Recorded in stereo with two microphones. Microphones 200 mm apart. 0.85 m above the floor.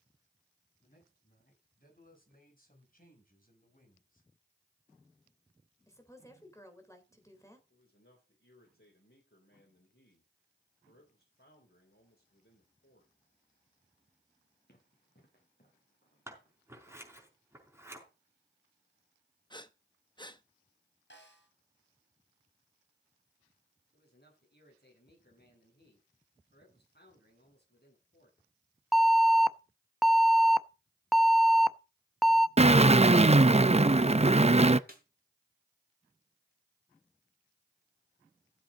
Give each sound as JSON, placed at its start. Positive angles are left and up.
{"t": 0.8, "sound": "a man speaking", "side_deg": 45, "distance_m": 7.5}
{"t": 5.9, "sound": "a woman speaking", "side_deg": 15, "distance_m": 3.5}
{"t": 7.7, "sound": "a man speaking", "side_deg": 80, "distance_m": 3.0}
{"t": 14.7, "sound": "running footsteps", "side_deg": 55, "distance_m": 6.5}
{"t": 16.3, "sound": "scissors", "side_deg": -15, "distance_m": 5.0}
{"t": 19.5, "sound": "breathing", "side_deg": 20, "distance_m": 0.9}
{"t": 21.1, "sound": "a snare drum", "side_deg": 65, "distance_m": 3.5}
{"t": 23.9, "sound": "a man speaking", "side_deg": 55, "distance_m": 7.5}
{"t": 28.9, "sound": "an alarm", "side_deg": 0, "distance_m": 0.6}
{"t": 32.6, "sound": "a drill", "side_deg": -35, "distance_m": 0.5}
{"t": 34.9, "sound": "a snare drum", "side_deg": -50, "distance_m": 2.0}